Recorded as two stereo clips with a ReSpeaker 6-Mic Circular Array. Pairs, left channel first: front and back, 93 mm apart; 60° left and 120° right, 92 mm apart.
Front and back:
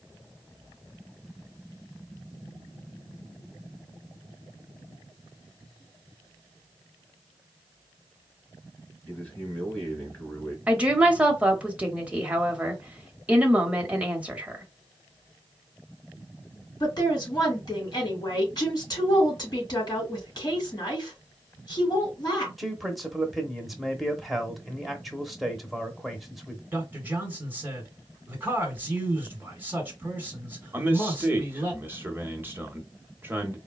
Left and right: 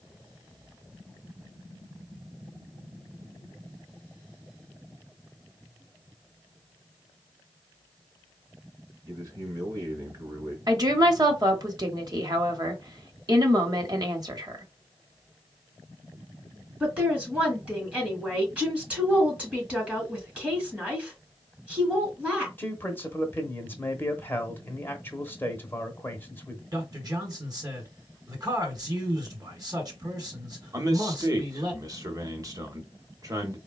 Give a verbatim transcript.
It is humiliating to relate. I drew myself up with dignity, however, in a moment and answered her. But there's one thing anyway. Jim's too old to be dug out with a case knife. He won't latch. Two principal opinions may be upheld in the actual state of our acquaintance with... Doctor Johnson said, the cards used by such persons a must mistake, be let... Mister Vanstone. Trying to...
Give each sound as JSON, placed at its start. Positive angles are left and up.
{"t": 9.1, "sound": "a man speaking", "azimuth_deg": -65, "distance_m": 3.0}
{"t": 10.7, "sound": "a woman speaking", "azimuth_deg": -110, "distance_m": 1.1}
{"t": 16.8, "sound": "a woman speaking", "azimuth_deg": -45, "distance_m": 3.0}
{"t": 22.6, "sound": "a man speaking", "azimuth_deg": 95, "distance_m": 0.9}
{"t": 26.7, "sound": "a man speaking", "azimuth_deg": -120, "distance_m": 1.7}
{"t": 30.7, "sound": "a man speaking", "azimuth_deg": -130, "distance_m": 1.0}